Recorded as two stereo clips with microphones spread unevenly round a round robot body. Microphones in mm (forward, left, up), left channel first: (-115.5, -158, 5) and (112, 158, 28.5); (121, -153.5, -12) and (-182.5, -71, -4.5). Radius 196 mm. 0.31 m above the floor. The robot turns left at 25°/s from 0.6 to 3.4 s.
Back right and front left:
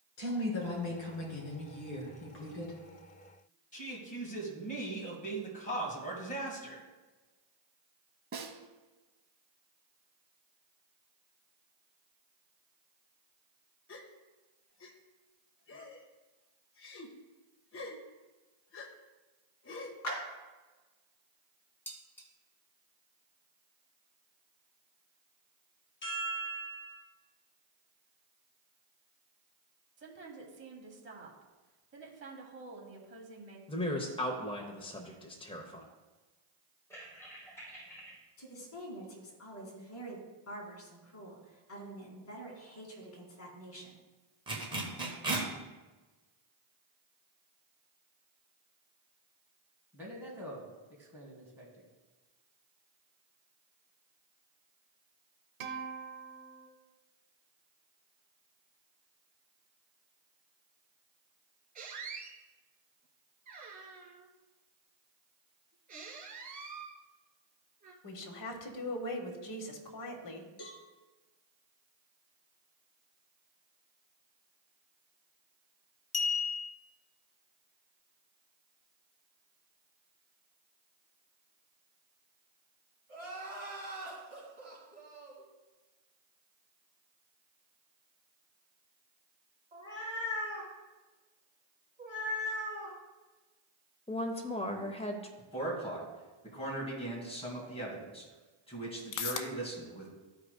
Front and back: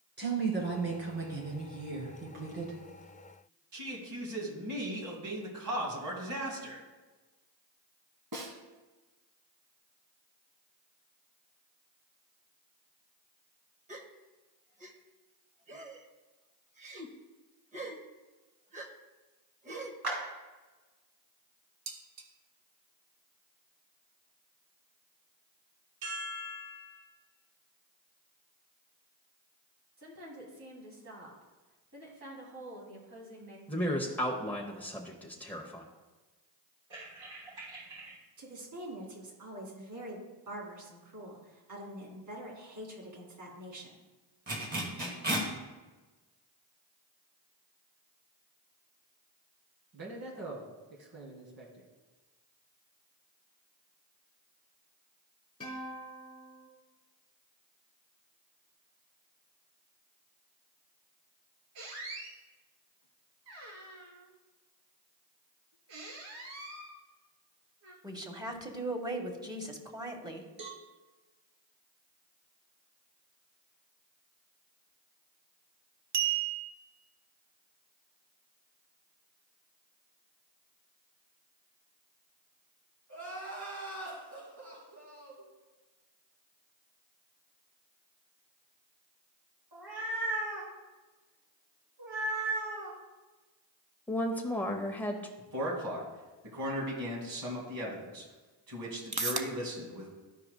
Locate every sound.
0.2 s a woman speaking: 140° right, 3.5 m; by 2.8 s 165° left, 3.5 m
3.7 s a man speaking: 170° left, 2.5 m
8.3 s a snare drum: 120° left, 1.0 m
13.9 s a gasp: 140° right, 0.9 m
20.0 s a clap: 165° right, 3 m
21.9 s dishes clattering: 150° left, 1.0 m
26.0 s a chime: 170° left, 3 m
30.0 s a woman speaking: 115° left, 1.9 m
33.7 s a man speaking: 90° right, 0.9 m
36.9 s typing on a keyboard: 150° left, 4 m
38.4 s a woman speaking: straight behind, 3 m
44.5 s a zipper: 130° left, 1.3 m
49.9 s a man speaking: 140° left, 2.5 m
55.6 s a guitar: 60° left, 1.2 m
61.8 s a squeak: 125° left, 1.2 m
68.0 s a woman speaking: 120° right, 1.3 m
70.6 s a cowbell: straight behind, 2 m
76.1 s a clink: 170° left, 0.9 m
83.1 s crying: 115° left, 3 m
89.7 s a cat meowing: 135° left, 4 m
94.1 s a woman speaking: 90° right, 0.9 m
95.4 s a man speaking: 160° left, 2.5 m
99.1 s a pop: 125° right, 0.9 m